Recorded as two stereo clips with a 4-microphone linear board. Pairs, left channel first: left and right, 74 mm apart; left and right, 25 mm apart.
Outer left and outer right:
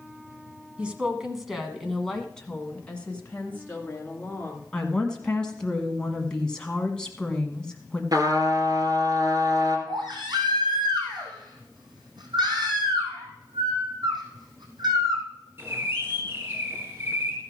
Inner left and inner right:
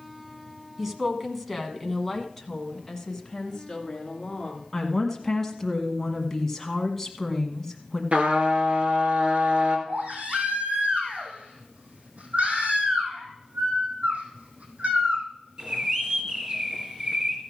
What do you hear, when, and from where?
0.8 s a woman speaking: 15° right (ahead or behind), 1.4 m; by 4.6 s 30° left (ahead or behind), 2.5 m
4.7 s a woman speaking: 10° left (ahead or behind), 1.1 m
8.1 s a trumpet: 60° right (ahead or behind), 2 m
9.9 s a baby crying: 80° right, 3.5 m
15.6 s a bird: 30° right (ahead or behind), 3 m